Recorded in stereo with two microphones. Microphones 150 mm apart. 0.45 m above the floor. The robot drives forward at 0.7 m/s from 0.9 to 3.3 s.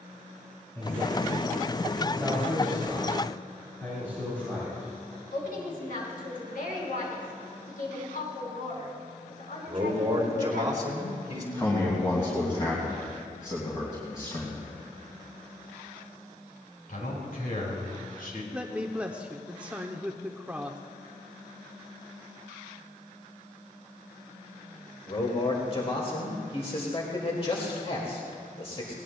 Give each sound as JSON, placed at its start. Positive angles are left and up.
{"t": 0.8, "sound": "a man speaking", "side_deg": 20, "distance_m": 5.0}
{"t": 5.3, "sound": "a woman speaking", "side_deg": 70, "distance_m": 4.5}
{"t": 9.7, "sound": "a man speaking", "side_deg": -25, "distance_m": 4.0}
{"t": 11.5, "sound": "a man speaking", "side_deg": 25, "distance_m": 2.5}
{"t": 16.9, "sound": "a man speaking", "side_deg": 70, "distance_m": 4.0}
{"t": 18.5, "sound": "a man speaking", "side_deg": -10, "distance_m": 0.8}
{"t": 25.1, "sound": "a man speaking", "side_deg": 40, "distance_m": 2.0}